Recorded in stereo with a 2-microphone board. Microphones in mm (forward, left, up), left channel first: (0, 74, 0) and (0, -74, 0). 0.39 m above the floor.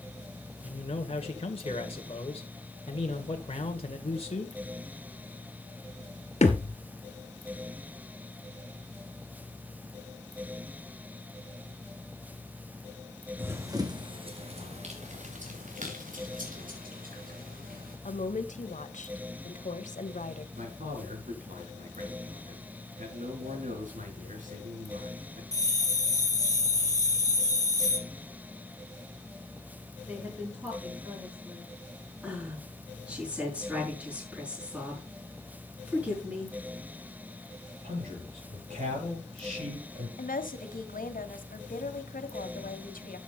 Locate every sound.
0.6 s a man speaking: 40° left (ahead or behind), 1.8 m
6.4 s a thud: 45° left (ahead or behind), 2.5 m
13.4 s running footsteps: 15° right (ahead or behind), 1.7 m; by 17.9 s 70° right (ahead or behind), 5 m
18.1 s a woman speaking: 55° left (ahead or behind), 1.7 m
20.6 s a man speaking: 55° right (ahead or behind), 5.5 m
25.5 s a bell: 25° left (ahead or behind), 2.5 m
30.1 s a woman speaking: 15° right (ahead or behind), 6 m
32.2 s a woman speaking: 10° right (ahead or behind), 7 m
37.8 s a man speaking: 60° right (ahead or behind), 7 m
40.2 s a woman speaking: 65° left (ahead or behind), 1.9 m